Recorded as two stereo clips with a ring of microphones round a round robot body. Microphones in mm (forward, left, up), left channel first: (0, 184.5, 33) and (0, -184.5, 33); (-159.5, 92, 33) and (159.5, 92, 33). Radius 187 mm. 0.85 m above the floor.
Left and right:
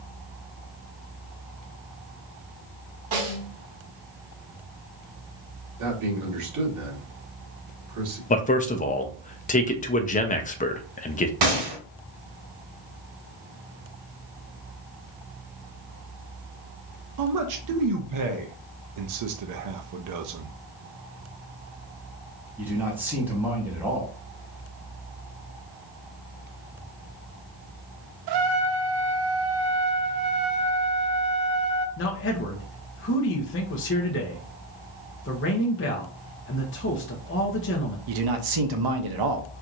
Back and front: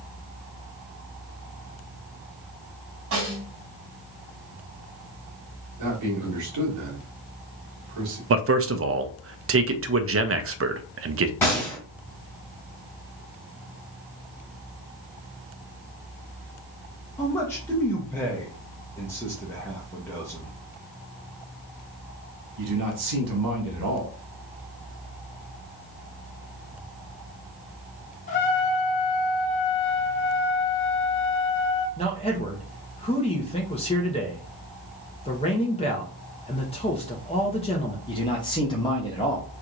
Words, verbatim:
That being understood then. Proceed. But first of all, take it to a gem expert and get... How much do you pay? Insisted a half a dozen. You do not seem to mind it at all. Now, Edward, who do you think was here today? The reigning belle and the toast of all the gentlemen. You do not seem to mind it at all.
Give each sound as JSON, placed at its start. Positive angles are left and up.
{"t": 3.1, "sound": "a snare drum", "azimuth_deg": -35, "distance_m": 2.0}
{"t": 5.8, "sound": "a man speaking", "azimuth_deg": -50, "distance_m": 1.9}
{"t": 8.3, "sound": "a man speaking", "azimuth_deg": 30, "distance_m": 0.5}
{"t": 11.4, "sound": "a gunshot", "azimuth_deg": -95, "distance_m": 0.9}
{"t": 17.2, "sound": "a man speaking", "azimuth_deg": -100, "distance_m": 0.6}
{"t": 22.6, "sound": "a man speaking", "azimuth_deg": -5, "distance_m": 1.4}
{"t": 28.3, "sound": "a trumpet", "azimuth_deg": -110, "distance_m": 0.5}
{"t": 32.0, "sound": "a man speaking", "azimuth_deg": 120, "distance_m": 0.8}
{"t": 38.1, "sound": "a man speaking", "azimuth_deg": -105, "distance_m": 0.7}